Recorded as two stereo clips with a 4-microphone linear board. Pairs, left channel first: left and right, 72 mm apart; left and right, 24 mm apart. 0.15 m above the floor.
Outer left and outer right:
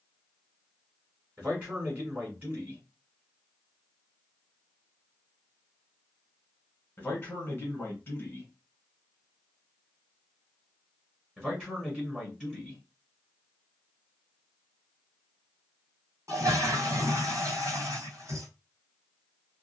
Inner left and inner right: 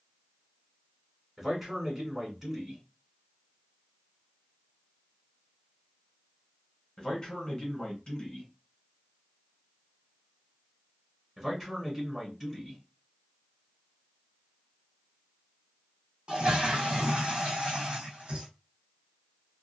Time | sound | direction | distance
1.4 | a man speaking | 25° right (ahead or behind) | 1.6 m
7.0 | a man speaking | 25° left (ahead or behind) | 1.5 m
11.4 | a man speaking | 5° right (ahead or behind) | 1.4 m
16.3 | a toilet flushing | 45° right (ahead or behind) | 1.1 m